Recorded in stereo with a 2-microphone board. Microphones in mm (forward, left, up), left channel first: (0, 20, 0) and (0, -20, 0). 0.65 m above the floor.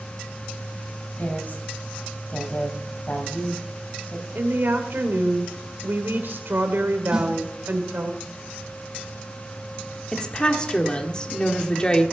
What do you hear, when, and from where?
1.2 s a woman speaking: 45° left (ahead or behind), 3.5 m
4.3 s a woman speaking: 70° right (ahead or behind), 2.5 m
7.1 s a snare drum: 20° right (ahead or behind), 1.7 m
10.1 s a woman speaking: 20° left (ahead or behind), 1.6 m